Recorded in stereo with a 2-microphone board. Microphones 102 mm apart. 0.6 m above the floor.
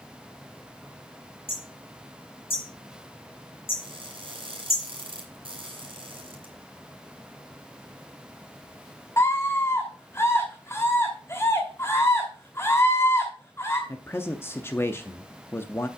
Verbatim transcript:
My present situation was one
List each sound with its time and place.
1.5 s hammering: 65° left (ahead or behind), 5 m
3.8 s crushing: 60° right (ahead or behind), 3.5 m
9.2 s a scream: 25° left (ahead or behind), 2.5 m
13.9 s a man speaking: 25° left (ahead or behind), 0.6 m